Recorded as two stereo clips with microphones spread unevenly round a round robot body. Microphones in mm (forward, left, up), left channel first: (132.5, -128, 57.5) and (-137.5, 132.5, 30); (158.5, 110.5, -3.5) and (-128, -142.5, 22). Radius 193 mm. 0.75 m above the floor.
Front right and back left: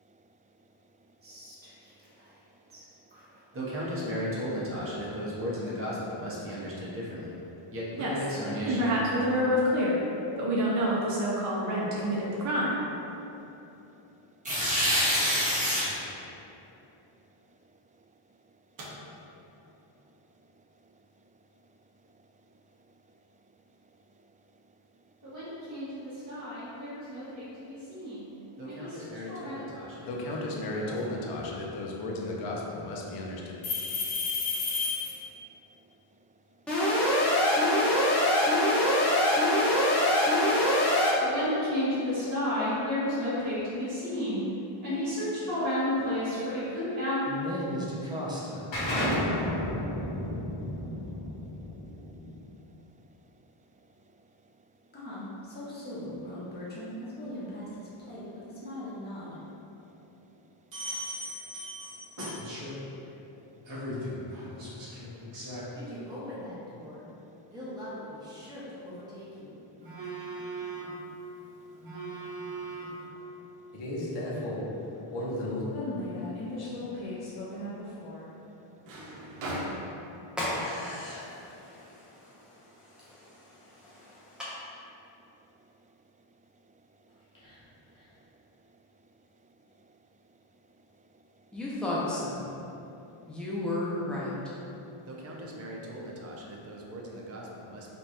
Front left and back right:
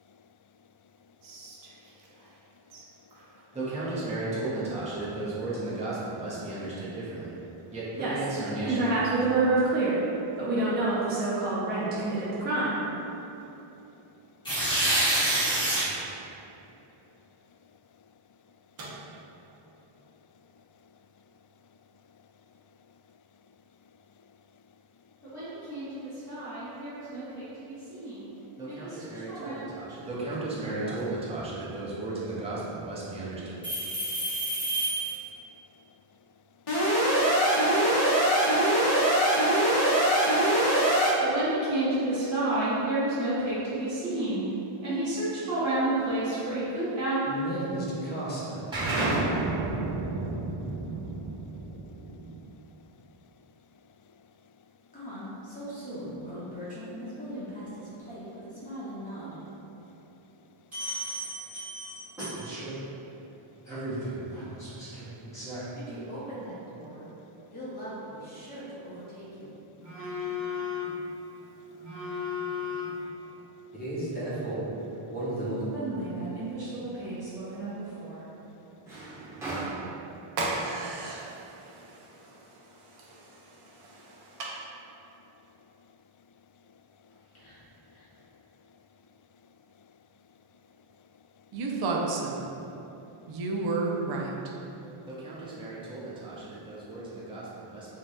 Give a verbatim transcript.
Though Countess Mary told Natasha that those words in the Gospel must be understood differently, yet no Yes, and explanation. perhaps with a murmur of clear, but we don't know if the so-called rent committed the crime. But when he came to the sky, there was no fate to be seen. Though Really Countess searched Mary told around. Natasha Though Countess Mary told Natasha that those words in the Gospel must be understood. But when he came to the sky, there was no cave to be seen, and he searched all round the place, for he could not. Your name is Jocasta. Gone so soon, groaned Bertram, as William passed his plate with a smiling nod. Sure, everything in the house was kept exactly. If you open that door, ill luck will be sure to overtake you. It is therefore one of the most Suddenly, that English little pig spoken of before. You thought so. You were right. Though Countess Mary told Natasha that those words in the Gospel must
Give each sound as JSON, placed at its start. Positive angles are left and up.
{"t": 1.2, "sound": "whispering", "azimuth_deg": -170, "distance_m": 0.9}
{"t": 3.5, "sound": "a man speaking", "azimuth_deg": 150, "distance_m": 0.8}
{"t": 8.0, "sound": "a woman speaking", "azimuth_deg": 160, "distance_m": 0.5}
{"t": 14.4, "sound": "tearing paper", "azimuth_deg": 100, "distance_m": 1.2}
{"t": 18.8, "sound": "a microwave", "azimuth_deg": 165, "distance_m": 0.7}
{"t": 25.2, "sound": "a woman speaking", "azimuth_deg": 115, "distance_m": 1.0}
{"t": 28.6, "sound": "a man speaking", "azimuth_deg": 140, "distance_m": 0.9}
{"t": 30.1, "sound": "a man speaking", "azimuth_deg": -65, "distance_m": 0.6}
{"t": 33.6, "sound": "a bell", "azimuth_deg": -50, "distance_m": 1.5}
{"t": 36.7, "sound": "an alarm", "azimuth_deg": 45, "distance_m": 0.9}
{"t": 41.2, "sound": "a woman speaking", "azimuth_deg": 175, "distance_m": 1.7}
{"t": 47.3, "sound": "a man speaking", "azimuth_deg": 75, "distance_m": 0.5}
{"t": 48.7, "sound": "an explosion", "azimuth_deg": -60, "distance_m": 1.8}
{"t": 54.9, "sound": "a woman speaking", "azimuth_deg": 5, "distance_m": 1.1}
{"t": 60.7, "sound": "a bell", "azimuth_deg": 135, "distance_m": 1.8}
{"t": 62.3, "sound": "a man speaking", "azimuth_deg": 120, "distance_m": 1.5}
{"t": 65.8, "sound": "a woman speaking", "azimuth_deg": 75, "distance_m": 1.0}
{"t": 69.8, "sound": "a phone buzzing", "azimuth_deg": 175, "distance_m": 1.0}
{"t": 73.7, "sound": "a man speaking", "azimuth_deg": -25, "distance_m": 1.0}
{"t": 75.7, "sound": "a woman speaking", "azimuth_deg": -50, "distance_m": 1.1}
{"t": 78.9, "sound": "a drawer", "azimuth_deg": 140, "distance_m": 0.7}
{"t": 80.4, "sound": "a crack", "azimuth_deg": -140, "distance_m": 0.7}
{"t": 87.1, "sound": "whispering", "azimuth_deg": 30, "distance_m": 1.2}
{"t": 91.5, "sound": "a woman speaking", "azimuth_deg": -135, "distance_m": 0.6}
{"t": 95.0, "sound": "a man speaking", "azimuth_deg": 145, "distance_m": 0.5}